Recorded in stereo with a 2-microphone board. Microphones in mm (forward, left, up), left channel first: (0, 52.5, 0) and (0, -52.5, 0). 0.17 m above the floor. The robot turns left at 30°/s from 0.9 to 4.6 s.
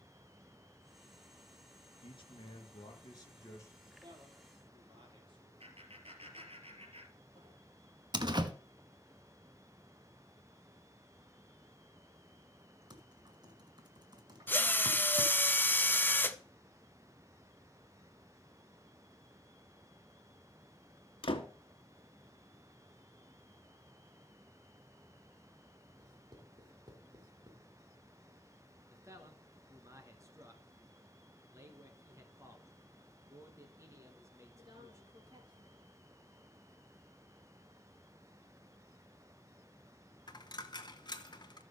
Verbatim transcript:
Each man brought his suggestion. The fellow whom I had struck lay where he had fallen, nor did any of his mates move.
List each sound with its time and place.
2.0 s a man speaking: 80° left, 3 m; by 3.7 s 30° left, 3 m
3.8 s a man speaking: 35° right (ahead or behind), 4.5 m; by 5.5 s 55° right (ahead or behind), 4.5 m
5.6 s laughter: 70° right (ahead or behind), 4 m
8.1 s a door slam: 45° right (ahead or behind), 1.0 m
12.9 s typing on a keyboard: 45° right (ahead or behind), 1.9 m
14.5 s a drill: 20° left (ahead or behind), 0.7 m
21.2 s a door slam: 55° left (ahead or behind), 1.4 m
26.0 s writing: 45° right (ahead or behind), 2 m
28.9 s a man speaking: 30° right (ahead or behind), 1.7 m
34.5 s a woman speaking: 45° right (ahead or behind), 3.5 m
40.3 s a dropped coin: 45° left (ahead or behind), 0.8 m